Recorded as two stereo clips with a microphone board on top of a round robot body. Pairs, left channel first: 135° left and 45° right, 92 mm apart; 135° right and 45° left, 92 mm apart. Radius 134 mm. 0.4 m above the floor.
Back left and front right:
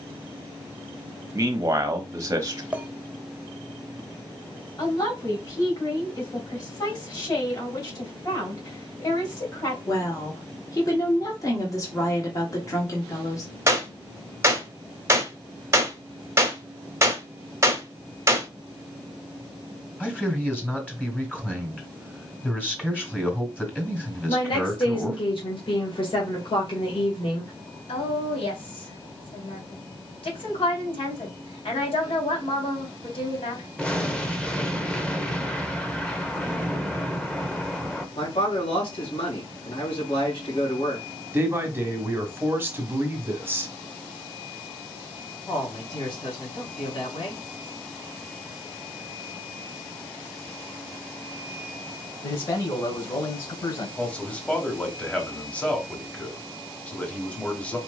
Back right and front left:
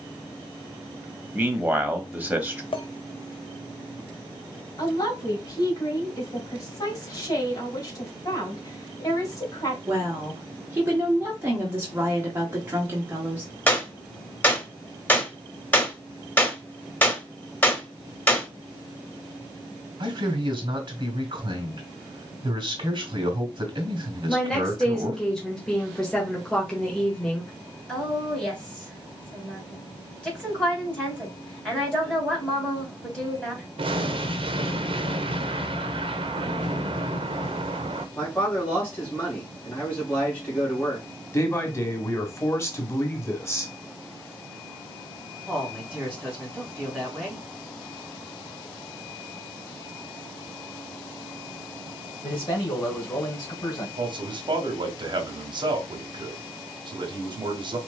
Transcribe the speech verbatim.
Meanwhile, the Sestri. A lovely pea green is the precise shade on which to found aristocrat. Well, he would know nothing of this riot about the drunken fellows. I fear he is not to be reclaimed. There is scarcely a hope that anything in his My next day's or... engagement being for seven o'clock in the evening. Oh, yes, said Martha. Dixon quite intended, and I don't know what Mama would do with that. My father lost his money, and I was obliged to go to work. Day by day, we are forced to believe this. Paul, my dearest husband, don't feel that way. The Hispaniola was rolling his coppers on. Also, his father liked to have them himself when he could, so that he was more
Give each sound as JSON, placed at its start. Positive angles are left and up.
{"t": 1.4, "sound": "a man speaking", "azimuth_deg": -15, "distance_m": 1.0}
{"t": 2.7, "sound": "a clink", "azimuth_deg": -120, "distance_m": 1.0}
{"t": 4.8, "sound": "a woman speaking", "azimuth_deg": 180, "distance_m": 3.0}
{"t": 9.9, "sound": "a woman speaking", "azimuth_deg": 100, "distance_m": 1.7}
{"t": 13.7, "sound": "a gunshot", "azimuth_deg": -80, "distance_m": 1.4}
{"t": 20.0, "sound": "a man speaking", "azimuth_deg": 65, "distance_m": 1.9}
{"t": 24.3, "sound": "a woman speaking", "azimuth_deg": 140, "distance_m": 1.7}
{"t": 27.9, "sound": "a woman speaking", "azimuth_deg": 145, "distance_m": 3.5}
{"t": 33.8, "sound": "an explosion", "azimuth_deg": 55, "distance_m": 1.0}
{"t": 38.1, "sound": "a man speaking", "azimuth_deg": 150, "distance_m": 3.0}
{"t": 41.3, "sound": "a man speaking", "azimuth_deg": -95, "distance_m": 1.6}
{"t": 45.5, "sound": "a man speaking", "azimuth_deg": 130, "distance_m": 3.0}
{"t": 52.2, "sound": "a man speaking", "azimuth_deg": 180, "distance_m": 2.5}
{"t": 54.0, "sound": "a man speaking", "azimuth_deg": 60, "distance_m": 1.6}